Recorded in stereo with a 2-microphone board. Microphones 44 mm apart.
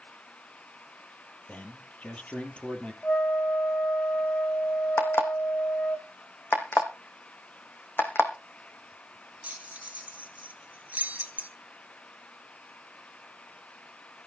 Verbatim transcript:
Then, gesturing toward my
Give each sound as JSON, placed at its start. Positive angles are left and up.
{"t": 1.5, "sound": "a man speaking", "side_deg": 35, "distance_m": 3.0}
{"t": 3.0, "sound": "a flute", "side_deg": 40, "distance_m": 1.7}
{"t": 5.0, "sound": "an alarm clock", "side_deg": 60, "distance_m": 2.5}
{"t": 9.4, "sound": "keys jangling", "side_deg": -35, "distance_m": 1.4}